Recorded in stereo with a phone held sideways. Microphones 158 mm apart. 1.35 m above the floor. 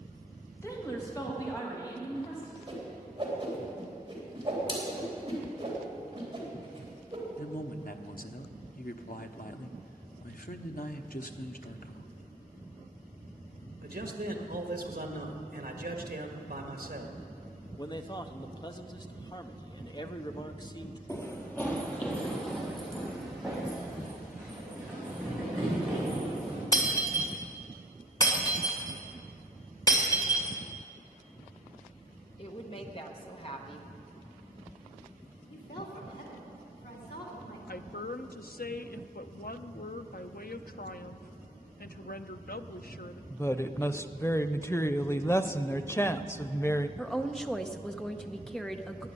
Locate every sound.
0.6 s a woman speaking: 20° left (ahead or behind), 1.9 m; by 2.9 s 25° left (ahead or behind), 3.5 m
2.7 s a whoosh: 30° right (ahead or behind), 3.5 m
7.4 s a woman speaking: 65° left (ahead or behind), 0.9 m
13.8 s a man speaking: 75° right (ahead or behind), 1.5 m
17.8 s a man speaking: 30° left (ahead or behind), 0.7 m
21.1 s running footsteps: 20° left (ahead or behind), 1.5 m; by 26.6 s 5° right (ahead or behind), 6 m
26.7 s breaking glass: 25° left (ahead or behind), 2 m
32.4 s a woman speaking: 35° left (ahead or behind), 1.1 m
35.5 s a woman speaking: 85° left, 3 m
37.7 s a woman speaking: 75° left (ahead or behind), 0.5 m
43.3 s a woman speaking: 15° left (ahead or behind), 0.5 m
47.0 s a woman speaking: 5° left (ahead or behind), 0.7 m